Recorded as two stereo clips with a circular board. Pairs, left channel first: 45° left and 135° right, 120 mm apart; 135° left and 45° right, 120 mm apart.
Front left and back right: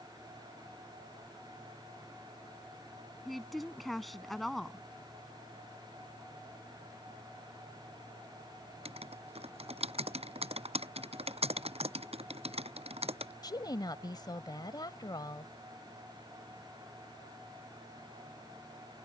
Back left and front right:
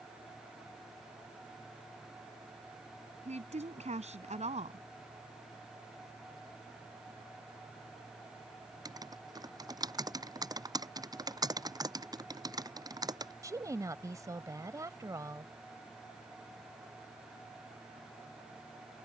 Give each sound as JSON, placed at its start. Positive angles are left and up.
{"t": 3.2, "sound": "a woman speaking", "azimuth_deg": -45}
{"t": 8.8, "sound": "writing", "azimuth_deg": -100}
{"t": 13.4, "sound": "a woman speaking", "azimuth_deg": 5}